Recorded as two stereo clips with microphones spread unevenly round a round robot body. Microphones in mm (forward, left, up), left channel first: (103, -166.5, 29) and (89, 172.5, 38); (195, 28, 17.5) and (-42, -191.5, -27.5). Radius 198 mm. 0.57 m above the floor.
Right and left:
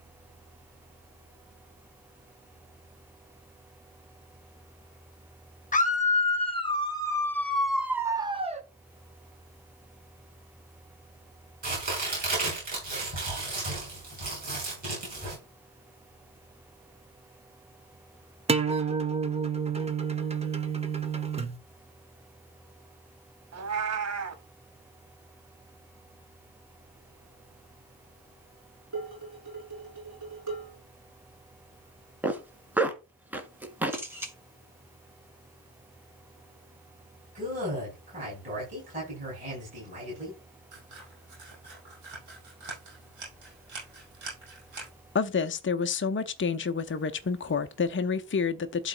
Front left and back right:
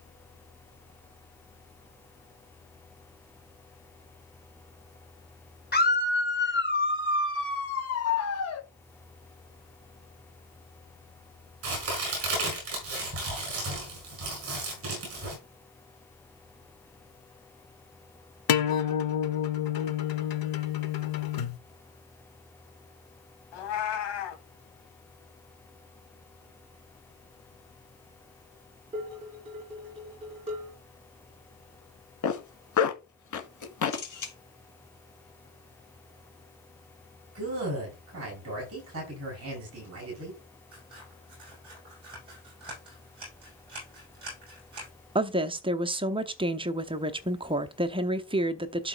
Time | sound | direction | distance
5.7 | a scream | 20° right | 2.0 m
11.6 | a crack | 165° left | 4.5 m
18.5 | a guitar | 20° left | 1.2 m
23.5 | a cat meowing | 45° left | 1.4 m
28.9 | dishes clattering | 145° left | 5 m
32.2 | a zipper | 5° left | 1.6 m
33.9 | a camera shutter | 10° left | 3 m
37.4 | a man speaking | 165° left | 5 m
40.7 | scissors | 145° left | 5.5 m
45.1 | a woman speaking | 90° right | 0.6 m